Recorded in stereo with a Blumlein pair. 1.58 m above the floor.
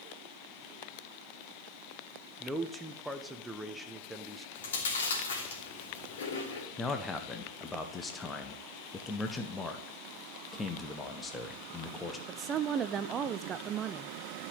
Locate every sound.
2.4 s a man speaking: 5° right, 1.2 m
4.5 s chewing: 60° left, 3.5 m
6.8 s a man speaking: 15° left, 1.2 m
12.3 s a woman speaking: 25° right, 0.5 m